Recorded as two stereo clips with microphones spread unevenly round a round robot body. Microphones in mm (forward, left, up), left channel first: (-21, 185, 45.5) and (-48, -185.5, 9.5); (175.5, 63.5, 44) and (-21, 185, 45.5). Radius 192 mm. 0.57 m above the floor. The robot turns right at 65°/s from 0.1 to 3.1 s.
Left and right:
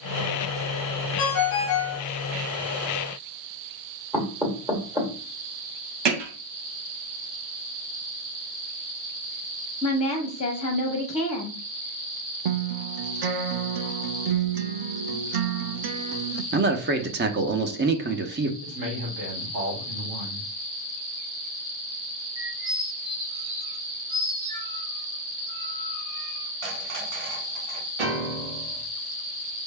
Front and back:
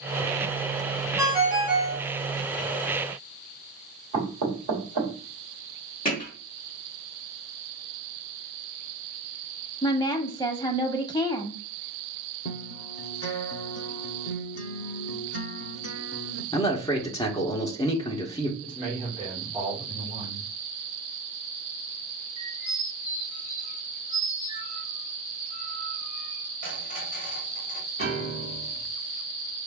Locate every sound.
1.2 s a ringtone: 70° left, 1.9 m; by 2.0 s 125° left, 1.9 m
4.1 s knocking: 175° right, 1.3 m
6.0 s hammering: 110° right, 2.5 m
9.8 s a woman speaking: 25° left, 0.9 m
12.4 s a guitar: 65° right, 0.5 m
16.5 s a man speaking: 95° right, 0.7 m
18.6 s a man speaking: 125° right, 3.5 m
22.4 s a squeak: 110° right, 1.6 m
28.0 s a piano: 95° right, 2 m